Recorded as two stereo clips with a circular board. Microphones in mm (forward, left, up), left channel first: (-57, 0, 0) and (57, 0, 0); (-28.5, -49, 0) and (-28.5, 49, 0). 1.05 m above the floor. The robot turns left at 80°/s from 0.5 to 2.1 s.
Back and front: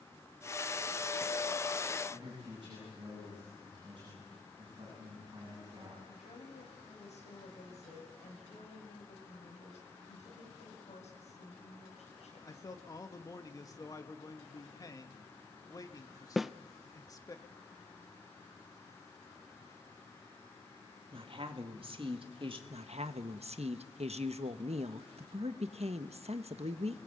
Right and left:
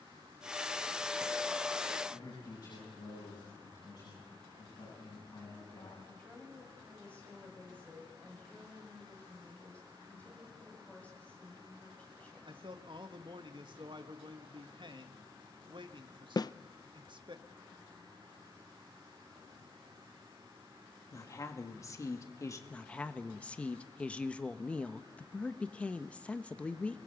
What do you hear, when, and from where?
2.1 s a man speaking: 50° right, 9.5 m
6.1 s a woman speaking: 165° right, 6.5 m
12.4 s a man speaking: 125° left, 1.7 m
16.4 s a snare drum: 85° right, 0.5 m
21.1 s a woman speaking: 35° right, 2 m
22.7 s a woman speaking: 15° right, 1.1 m